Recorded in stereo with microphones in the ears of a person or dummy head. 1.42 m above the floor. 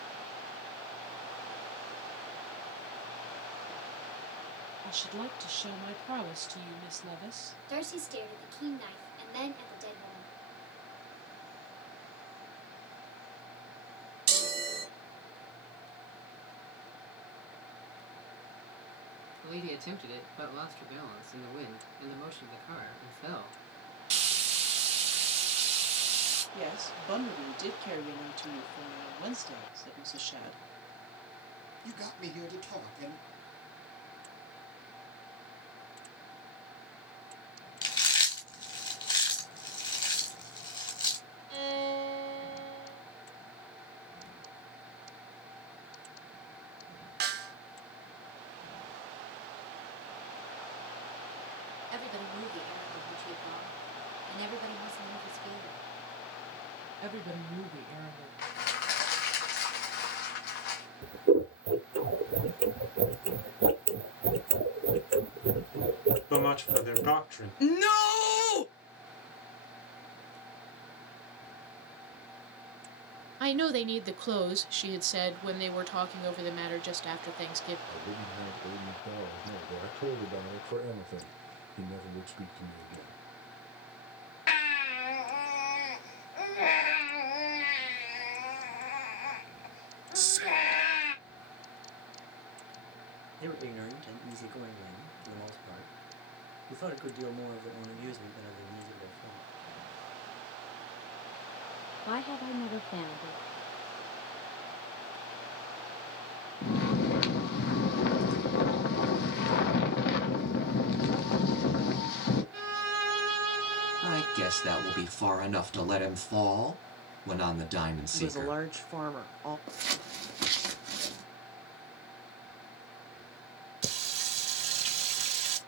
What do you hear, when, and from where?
4.8 s a woman speaking: 50° right (ahead or behind), 0.9 m
7.7 s a woman speaking: 85° right, 2.5 m
14.3 s a chime: 60° right (ahead or behind), 3.5 m
19.4 s a man speaking: 60° right (ahead or behind), 1.3 m
24.1 s frying: 40° right (ahead or behind), 1.3 m
26.5 s a woman speaking: 50° right (ahead or behind), 2 m
31.8 s a man speaking: 60° right (ahead or behind), 3.5 m
37.8 s chewing: 25° left (ahead or behind), 0.8 m
41.5 s a violin: 80° right, 1.2 m
47.2 s a snare drum: 45° right (ahead or behind), 0.5 m
51.9 s a woman speaking: 85° right, 3.5 m
57.0 s a woman speaking: 40° right (ahead or behind), 0.9 m
58.4 s crushing: 60° left (ahead or behind), 0.9 m
61.0 s scissors: 70° right (ahead or behind), 0.8 m
66.3 s a man speaking: 70° left (ahead or behind), 3 m
67.6 s a shout: 60° left (ahead or behind), 0.6 m
73.4 s a woman speaking: 75° right (ahead or behind), 0.6 m
77.9 s a man speaking: 70° right (ahead or behind), 1.0 m
84.5 s a baby crying: 55° left (ahead or behind), 1.3 m
90.2 s whispering: 60° right (ahead or behind), 0.5 m
93.4 s a man speaking: 80° right, 1.6 m
102.1 s a woman speaking: 35° left (ahead or behind), 0.5 m
106.6 s snoring: 65° left (ahead or behind), 0.9 m
112.5 s a violin: 65° right (ahead or behind), 2.5 m
114.0 s a man speaking: 60° right (ahead or behind), 4 m
118.1 s a woman speaking: 20° right (ahead or behind), 0.5 m
119.7 s scissors: 65° right (ahead or behind), 1.4 m
123.8 s singing: 35° right (ahead or behind), 0.6 m